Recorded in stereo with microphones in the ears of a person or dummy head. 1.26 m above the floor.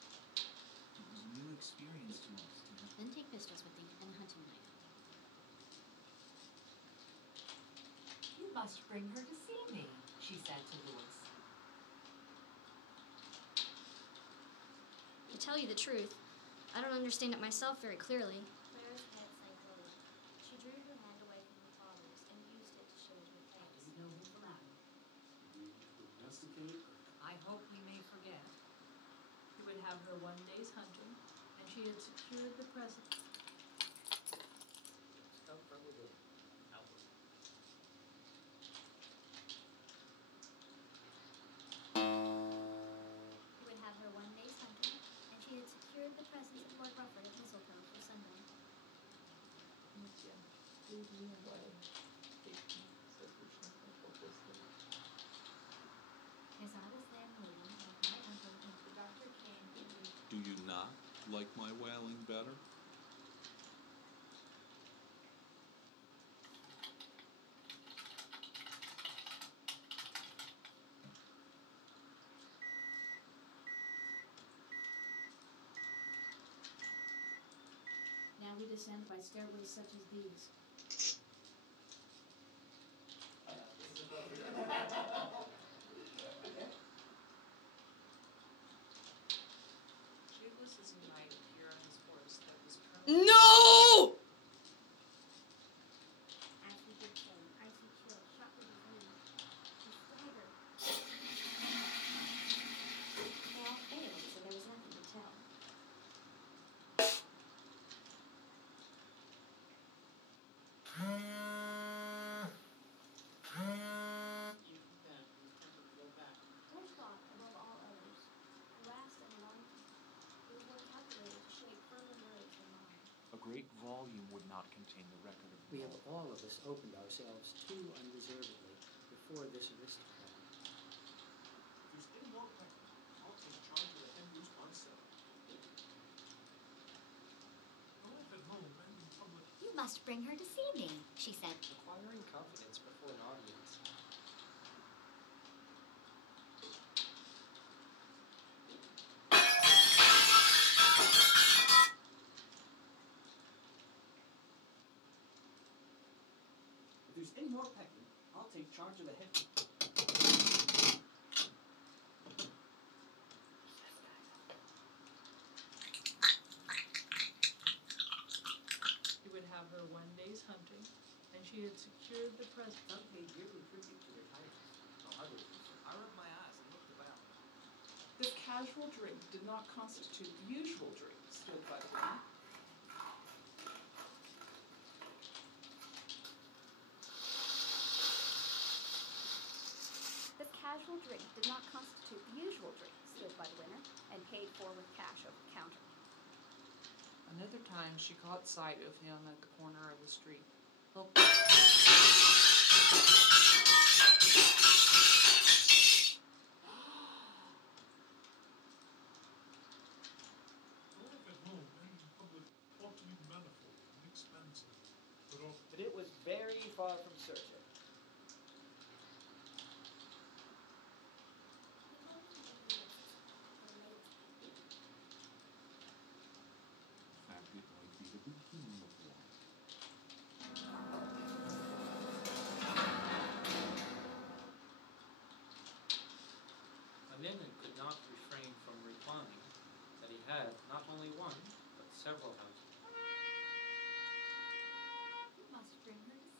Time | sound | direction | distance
1.0 | a man speaking | 10° left (ahead or behind) | 2.5 m
3.0 | a woman speaking | 45° left (ahead or behind) | 0.7 m
8.4 | a woman speaking | 25° right (ahead or behind) | 2.0 m
15.3 | a woman speaking | 65° left (ahead or behind) | 0.8 m
18.7 | a woman speaking | 75° left (ahead or behind) | 1.5 m
23.6 | a man speaking | 50° left (ahead or behind) | 2.5 m
25.4 | a man speaking | 15° right (ahead or behind) | 1.3 m
27.2 | a man speaking | 80° left | 1.3 m
29.6 | a woman speaking | 85° left | 1.7 m
33.1 | keys jangling | 25° left (ahead or behind) | 0.5 m
35.1 | a man speaking | 5° left (ahead or behind) | 2 m
42.0 | a guitar | 35° left (ahead or behind) | 1.0 m
43.6 | a woman speaking | 80° left | 1.0 m
49.9 | a woman speaking | 20° right (ahead or behind) | 1.1 m
56.6 | a woman speaking | 60° left (ahead or behind) | 2 m
58.9 | a woman speaking | 50° right (ahead or behind) | 0.9 m
60.3 | a man speaking | 45° left (ahead or behind) | 0.5 m
66.4 | typing on a keyboard | centre (ahead or behind) | 1.6 m
72.6 | an alarm clock | 25° right (ahead or behind) | 1.2 m
78.4 | a woman speaking | 75° left (ahead or behind) | 1.5 m
80.8 | tearing paper | 10° right (ahead or behind) | 1.9 m
83.5 | laughter | 45° left (ahead or behind) | 2.5 m
90.3 | a woman speaking | 60° left (ahead or behind) | 2.5 m
93.1 | a shout | 25° left (ahead or behind) | 0.6 m
96.6 | a woman speaking | 70° left (ahead or behind) | 1.4 m
100.8 | a toilet flushing | 55° left (ahead or behind) | 2.5 m
103.5 | a woman speaking | 35° left (ahead or behind) | 2.5 m
107.0 | a snare drum | 10° left (ahead or behind) | 0.6 m
110.8 | a phone buzzing | centre (ahead or behind) | 0.6 m
114.6 | a man speaking | 60° left (ahead or behind) | 2.5 m
116.7 | a woman speaking | 20° left (ahead or behind) | 2 m
123.3 | a man speaking | 5° left (ahead or behind) | 0.5 m
125.7 | a man speaking | 5° right (ahead or behind) | 0.9 m
131.8 | a man speaking | 65° left (ahead or behind) | 2.5 m
138.0 | a man speaking | 75° left (ahead or behind) | 1.5 m
139.6 | a woman speaking | 85° left | 0.7 m
141.7 | a man speaking | 35° left (ahead or behind) | 1.4 m
146.6 | a cowbell | 5° right (ahead or behind) | 1.7 m
149.3 | breaking glass | 30° left (ahead or behind) | 3 m
157.1 | a man speaking | 15° right (ahead or behind) | 1.2 m
159.3 | tape being pulled | 10° left (ahead or behind) | 1.4 m
163.7 | whispering | 25° right (ahead or behind) | 1.3 m
165.8 | chewing | centre (ahead or behind) | 0.8 m
169.2 | a woman speaking | 55° right (ahead or behind) | 0.8 m
172.8 | a man speaking | 10° right (ahead or behind) | 1.0 m
175.8 | a man speaking | 75° right (ahead or behind) | 0.9 m
178.2 | a woman speaking | 45° left (ahead or behind) | 1.7 m
181.5 | scissors | 45° right (ahead or behind) | 0.7 m
186.2 | crumpling | 5° left (ahead or behind) | 2.0 m
190.4 | a woman speaking | 10° right (ahead or behind) | 0.5 m
197.3 | a woman speaking | 5° right (ahead or behind) | 1.0 m
201.2 | breaking glass | 50° left (ahead or behind) | 3 m
206.6 | a gasp | 10° right (ahead or behind) | 1.5 m
210.9 | a man speaking | 60° left (ahead or behind) | 3 m
215.7 | a man speaking | 25° left (ahead or behind) | 1.1 m
221.9 | a woman speaking | 45° left (ahead or behind) | 2.5 m
227.1 | a man speaking | 5° right (ahead or behind) | 0.6 m
230.4 | a sliding door | 50° left (ahead or behind) | 1.0 m
237.1 | a man speaking | 50° left (ahead or behind) | 1.3 m
242.8 | a trumpet | 20° left (ahead or behind) | 1.2 m
245.3 | a woman speaking | 45° right (ahead or behind) | 1.5 m